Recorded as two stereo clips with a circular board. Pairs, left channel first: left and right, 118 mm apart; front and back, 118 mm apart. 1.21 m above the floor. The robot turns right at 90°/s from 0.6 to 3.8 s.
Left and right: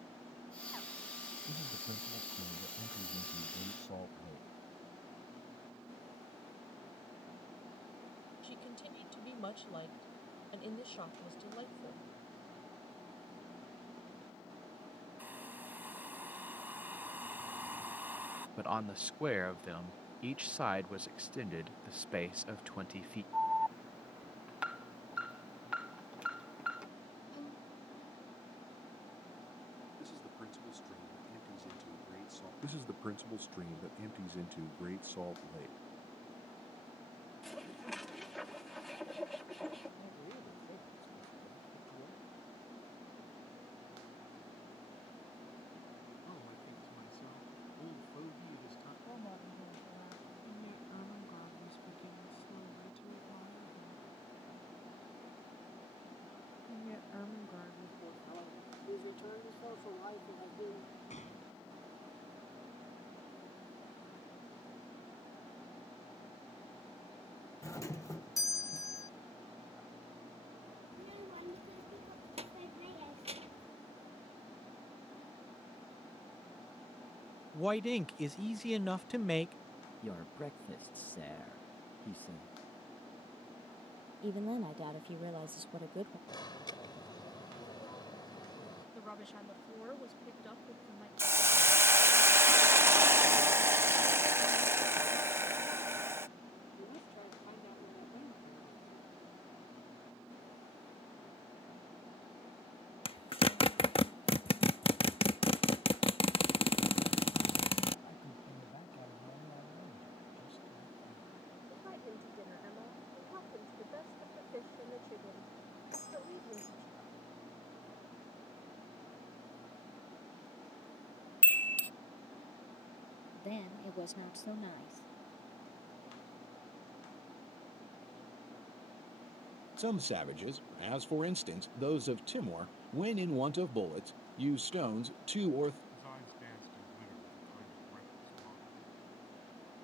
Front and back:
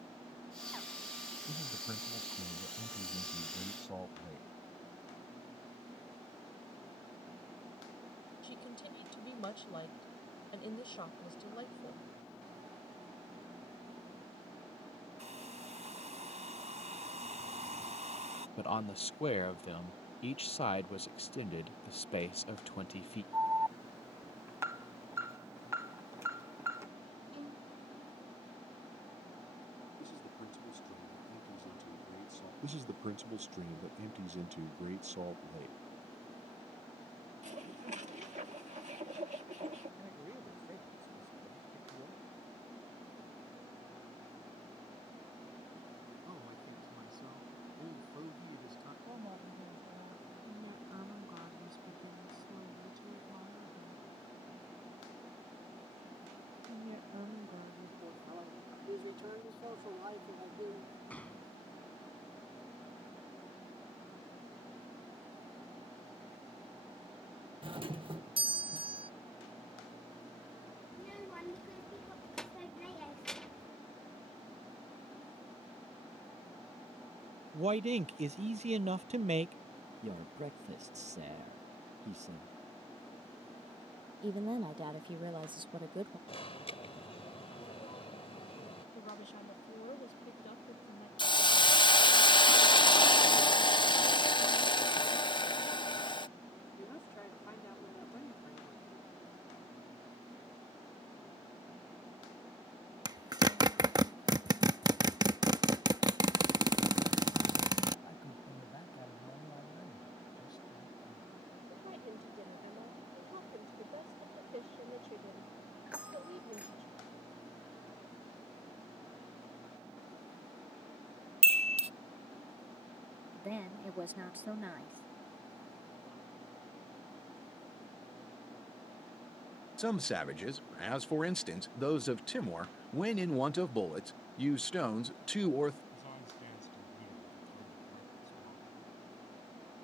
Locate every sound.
1.5 s a man speaking: 115° right; by 4.5 s 95° left
8.4 s a woman speaking: 50° left
15.2 s a hair dryer: 165° right
18.6 s a man speaking: 15° right
23.3 s an alarm: 155° right
27.3 s a violin: 140° left
30.0 s a man speaking: straight ahead
32.6 s a man speaking: 165° right
37.4 s dishes clattering: straight behind
40.0 s a man speaking: 115° left
46.2 s a man speaking: 130° left
49.0 s a woman speaking: 140° left
50.4 s a woman speaking: 125° left
56.7 s a woman speaking: 160° left
58.0 s a man speaking: 135° left
61.1 s a gunshot: 80° left
67.6 s a doorbell: 150° left
70.9 s a child speaking: 85° right
77.5 s a man speaking: straight behind
80.0 s a man speaking: 165° left
84.2 s a woman speaking: 130° right
86.3 s an alarm: 35° left
89.0 s a woman speaking: straight ahead
91.2 s a hiss: 30° right
96.8 s a woman speaking: 70° left
103.0 s a zipper: 125° left
108.0 s a man speaking: 55° left
111.7 s a woman speaking: 160° right
115.9 s a bell: 100° left
121.4 s a chime: 165° left
123.3 s a woman speaking: 105° left
129.8 s a man speaking: 85° right
135.9 s a man speaking: 15° left